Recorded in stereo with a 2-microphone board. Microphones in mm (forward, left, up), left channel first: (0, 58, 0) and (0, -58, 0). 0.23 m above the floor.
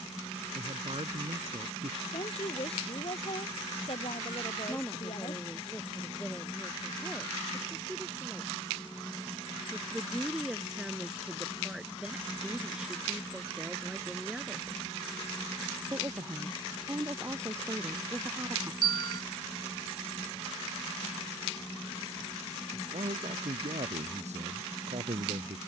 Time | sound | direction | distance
0.6 | a man speaking | 60° right (ahead or behind) | ?
2.1 | a woman speaking | 60° left (ahead or behind) | ?
4.7 | a woman speaking | 10° left (ahead or behind) | ?
9.7 | a woman speaking | 5° right (ahead or behind) | ?
15.9 | a woman speaking | 25° right (ahead or behind) | ?
18.8 | a bell | 40° left (ahead or behind) | ?
22.7 | a man speaking | 75° right (ahead or behind) | ?